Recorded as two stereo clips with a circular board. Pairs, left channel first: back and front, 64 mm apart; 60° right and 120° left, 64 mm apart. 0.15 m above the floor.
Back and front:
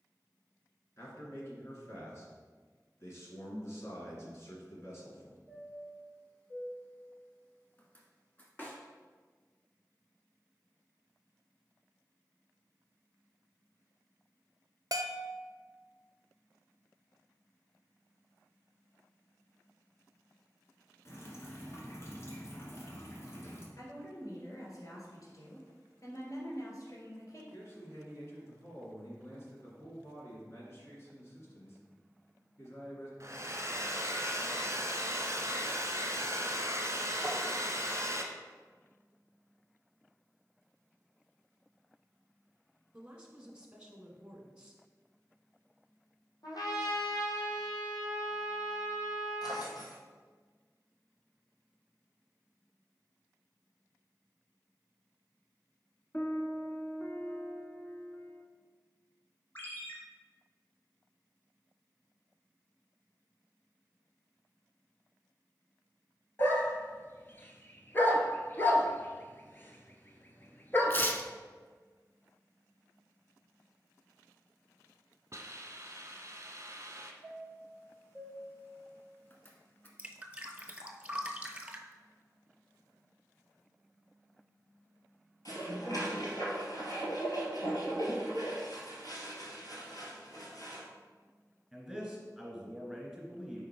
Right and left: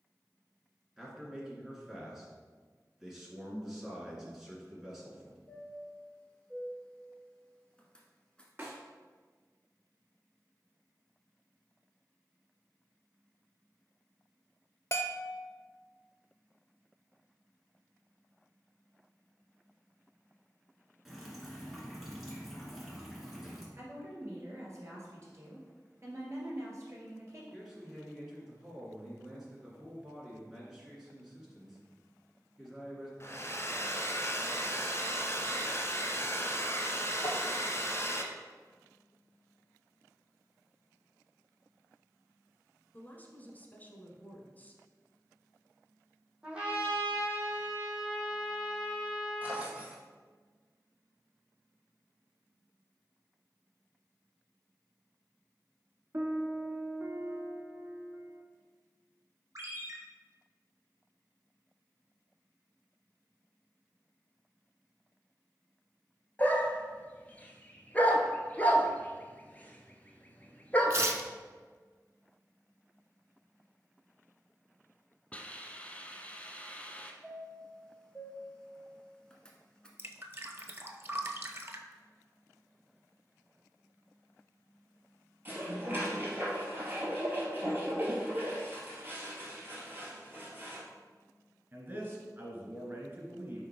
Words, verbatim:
After making her fast, they swarmed the sides and searched the vessel. I've ordered a meter, as you asked me to do, and my men are now stringing the cable. Scarcely had he entered the hall when he glanced at the whole body of magistrates and assistants. His eye rested. The last was of special importance.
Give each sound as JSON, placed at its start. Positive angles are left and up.
{"t": 1.0, "sound": "a man speaking", "azimuth_deg": -160, "distance_m": 2.0}
{"t": 5.5, "sound": "a chime", "azimuth_deg": -130, "distance_m": 1.2}
{"t": 8.6, "sound": "a snare drum", "azimuth_deg": 145, "distance_m": 1.8}
{"t": 14.9, "sound": "a bell", "azimuth_deg": -20, "distance_m": 0.5}
{"t": 21.1, "sound": "dripping", "azimuth_deg": -155, "distance_m": 1.6}
{"t": 23.8, "sound": "a woman speaking", "azimuth_deg": 160, "distance_m": 2.0}
{"t": 27.5, "sound": "a man speaking", "azimuth_deg": -160, "distance_m": 2.0}
{"t": 33.2, "sound": "a hair dryer", "azimuth_deg": -30, "distance_m": 0.8}
{"t": 37.2, "sound": "tapping", "azimuth_deg": -105, "distance_m": 2.0}
{"t": 42.9, "sound": "a woman speaking", "azimuth_deg": -55, "distance_m": 1.1}
{"t": 46.4, "sound": "a trumpet", "azimuth_deg": -165, "distance_m": 1.8}
{"t": 49.4, "sound": "a drawer", "azimuth_deg": -170, "distance_m": 1.5}
{"t": 56.1, "sound": "a piano", "azimuth_deg": 135, "distance_m": 0.7}
{"t": 59.5, "sound": "a ringtone", "azimuth_deg": 135, "distance_m": 1.5}
{"t": 66.4, "sound": "a dog barking", "azimuth_deg": -125, "distance_m": 0.8}
{"t": 70.9, "sound": "tearing paper", "azimuth_deg": 135, "distance_m": 0.6}
{"t": 75.3, "sound": "a hiss", "azimuth_deg": 0, "distance_m": 0.8}
{"t": 77.2, "sound": "a chime", "azimuth_deg": -135, "distance_m": 1.0}
{"t": 80.0, "sound": "dripping", "azimuth_deg": 70, "distance_m": 0.6}
{"t": 85.5, "sound": "dishes clattering", "azimuth_deg": 175, "distance_m": 1.9}
{"t": 91.7, "sound": "a man speaking", "azimuth_deg": 85, "distance_m": 2.0}